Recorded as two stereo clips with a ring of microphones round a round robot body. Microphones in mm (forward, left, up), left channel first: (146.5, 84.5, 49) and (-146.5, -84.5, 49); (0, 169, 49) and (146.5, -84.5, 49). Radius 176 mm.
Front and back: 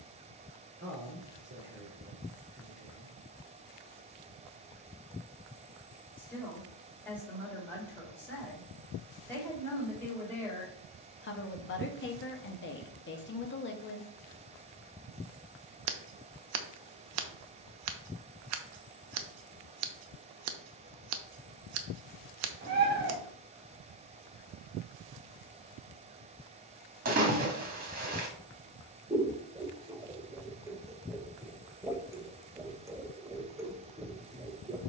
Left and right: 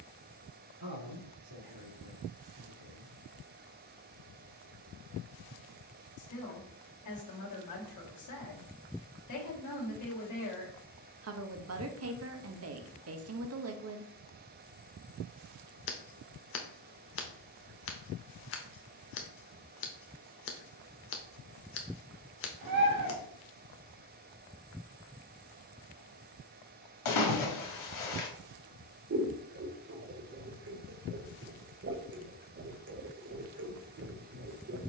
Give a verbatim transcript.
Han, said Harriet, tentatively. Still, as the mother mud turtle said, they had known that they were there, covered with buttered paper and baked, basting with the liquid.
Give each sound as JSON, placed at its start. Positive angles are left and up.
{"t": 0.8, "sound": "a man speaking", "azimuth_deg": -90, "distance_m": 3.0}
{"t": 6.2, "sound": "a woman speaking", "azimuth_deg": 115, "distance_m": 2.5}
{"t": 11.2, "sound": "a woman speaking", "azimuth_deg": -25, "distance_m": 1.2}
{"t": 15.9, "sound": "scissors", "azimuth_deg": 170, "distance_m": 0.7}
{"t": 22.6, "sound": "a bird", "azimuth_deg": -85, "distance_m": 2.5}
{"t": 27.1, "sound": "a splash", "azimuth_deg": 145, "distance_m": 1.9}
{"t": 29.1, "sound": "scissors", "azimuth_deg": -75, "distance_m": 0.9}